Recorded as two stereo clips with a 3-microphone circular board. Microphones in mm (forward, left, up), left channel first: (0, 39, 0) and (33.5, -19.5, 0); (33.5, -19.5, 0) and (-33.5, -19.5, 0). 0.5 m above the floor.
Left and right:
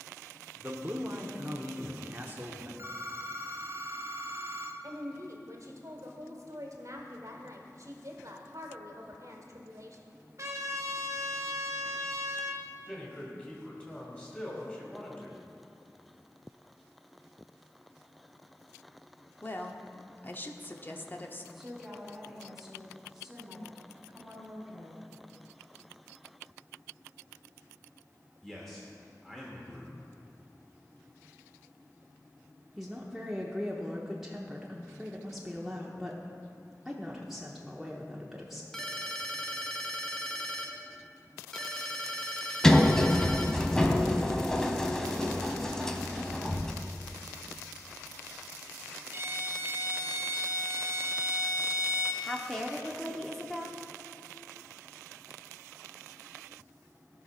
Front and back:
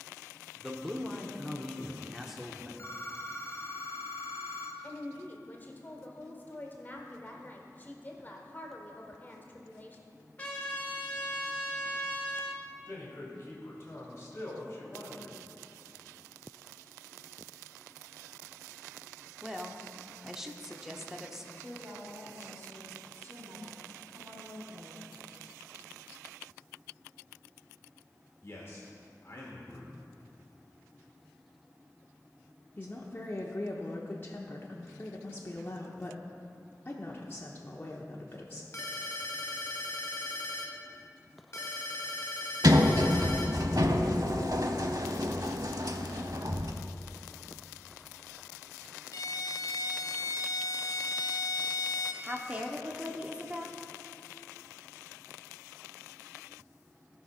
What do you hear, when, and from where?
0.6 s a man speaking: 95° right, 0.9 m
2.8 s a phone ringing: 30° right, 0.7 m
4.8 s a woman speaking: 55° right, 1.4 m
10.4 s a trumpet: 65° right, 1.7 m
12.9 s a man speaking: 50° left, 2.5 m
19.4 s a woman speaking: 105° left, 0.7 m
21.5 s a woman speaking: 145° right, 3 m
28.4 s a man speaking: 35° left, 1.3 m
32.8 s a woman speaking: 20° left, 0.8 m
38.7 s a ringtone: 40° left, 1.1 m
42.6 s a sliding door: 160° right, 0.6 m
49.1 s a violin: 10° right, 0.9 m
52.2 s a woman speaking: 170° right, 0.8 m